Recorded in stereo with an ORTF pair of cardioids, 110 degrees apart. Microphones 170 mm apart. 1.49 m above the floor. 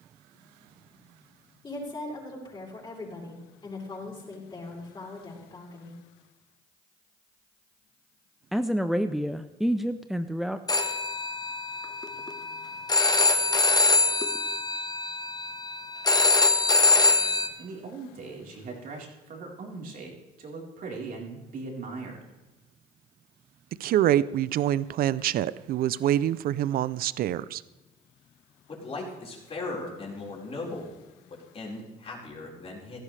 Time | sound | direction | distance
1.6 | a woman speaking | 25° left | 6.5 m
8.5 | a woman speaking | straight ahead | 0.5 m
10.7 | a phone ringing | 25° left | 1.3 m
17.6 | a man speaking | 55° right | 4 m
23.7 | a woman speaking | 60° right | 0.5 m
28.7 | a man speaking | 35° left | 5 m